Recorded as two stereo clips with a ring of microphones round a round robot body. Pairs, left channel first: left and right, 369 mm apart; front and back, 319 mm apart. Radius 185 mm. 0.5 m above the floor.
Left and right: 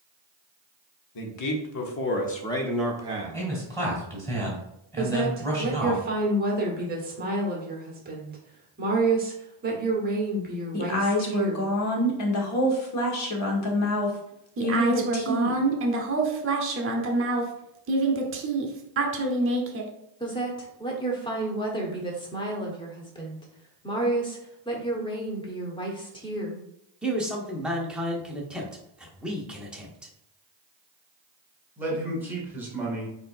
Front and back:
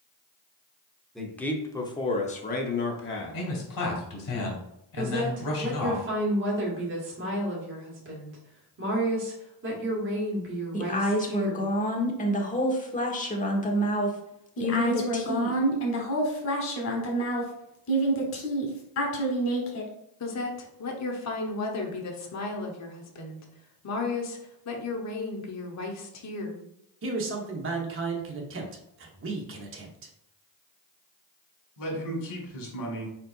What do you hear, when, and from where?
1.1 s a man speaking: 90° left, 1.1 m; by 3.4 s 30° right, 0.9 m
3.3 s a man speaking: 10° left, 2 m
5.0 s a woman speaking: 145° right, 1.3 m
10.7 s a woman speaking: 60° left, 1.2 m
14.6 s a woman speaking: 40° right, 1.1 m
20.2 s a woman speaking: 15° left, 1.0 m
27.0 s a man speaking: 175° right, 0.8 m
31.8 s a man speaking: 5° right, 1.7 m